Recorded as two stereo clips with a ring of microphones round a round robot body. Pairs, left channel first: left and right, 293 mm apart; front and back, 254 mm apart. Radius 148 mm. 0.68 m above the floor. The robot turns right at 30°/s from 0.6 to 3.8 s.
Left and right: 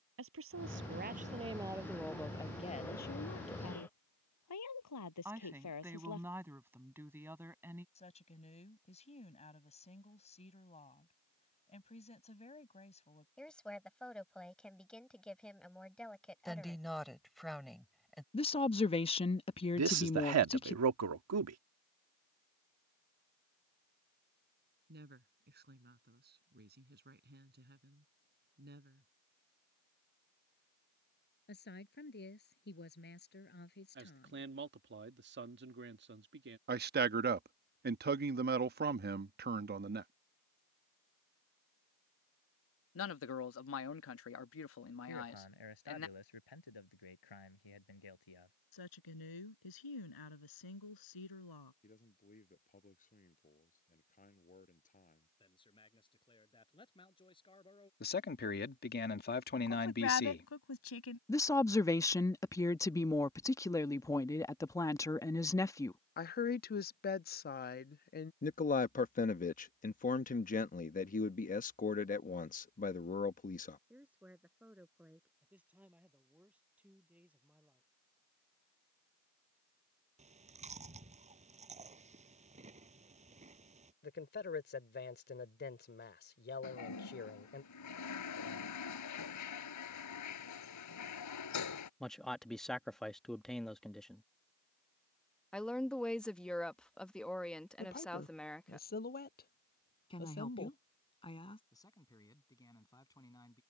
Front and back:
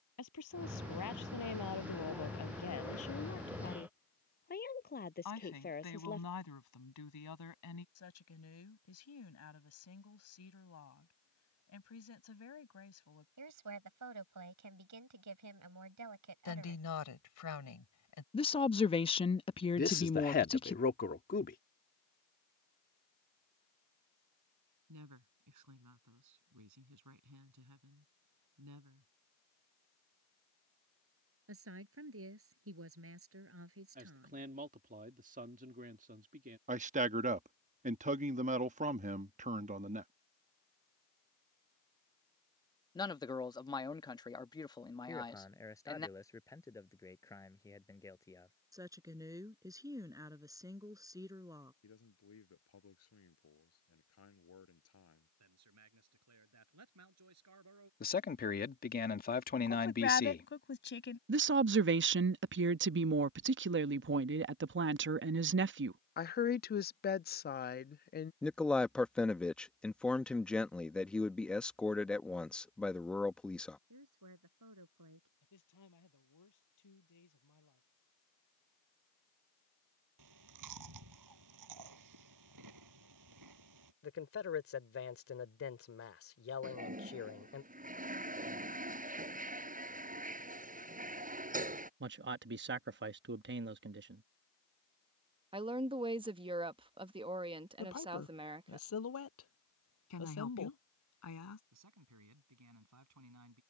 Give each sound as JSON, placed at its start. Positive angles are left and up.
{"t": 0.2, "sound": "a woman speaking", "azimuth_deg": -45}
{"t": 5.2, "sound": "a woman speaking", "azimuth_deg": -5}
{"t": 8.0, "sound": "a woman speaking", "azimuth_deg": 20}
{"t": 13.4, "sound": "a woman speaking", "azimuth_deg": 175}
{"t": 16.4, "sound": "a woman speaking", "azimuth_deg": 0}
{"t": 18.3, "sound": "a woman speaking", "azimuth_deg": 40}
{"t": 19.8, "sound": "a man speaking", "azimuth_deg": -60}
{"t": 24.9, "sound": "a woman speaking", "azimuth_deg": -150}
{"t": 31.5, "sound": "a woman speaking", "azimuth_deg": 145}
{"t": 34.0, "sound": "a man speaking", "azimuth_deg": -130}
{"t": 36.7, "sound": "a man speaking", "azimuth_deg": -130}
{"t": 43.0, "sound": "a man speaking", "azimuth_deg": 70}
{"t": 45.1, "sound": "a man speaking", "azimuth_deg": 80}
{"t": 48.7, "sound": "a woman speaking", "azimuth_deg": 105}
{"t": 51.8, "sound": "a man speaking", "azimuth_deg": 25}
{"t": 55.4, "sound": "a man speaking", "azimuth_deg": 165}
{"t": 58.0, "sound": "a man speaking", "azimuth_deg": 40}
{"t": 59.7, "sound": "a woman speaking", "azimuth_deg": 45}
{"t": 61.3, "sound": "a woman speaking", "azimuth_deg": 165}
{"t": 66.2, "sound": "a woman speaking", "azimuth_deg": 40}
{"t": 68.4, "sound": "a man speaking", "azimuth_deg": 80}
{"t": 73.9, "sound": "a woman speaking", "azimuth_deg": -175}
{"t": 75.4, "sound": "a man speaking", "azimuth_deg": -5}
{"t": 80.2, "sound": "chewing", "azimuth_deg": -160}
{"t": 84.0, "sound": "a man speaking", "azimuth_deg": 35}
{"t": 86.6, "sound": "a toilet flushing", "azimuth_deg": 120}
{"t": 92.0, "sound": "a man speaking", "azimuth_deg": 180}
{"t": 95.5, "sound": "a woman speaking", "azimuth_deg": 170}
{"t": 97.8, "sound": "a woman speaking", "azimuth_deg": 30}
{"t": 100.1, "sound": "a woman speaking", "azimuth_deg": 15}
{"t": 101.7, "sound": "a man speaking", "azimuth_deg": 170}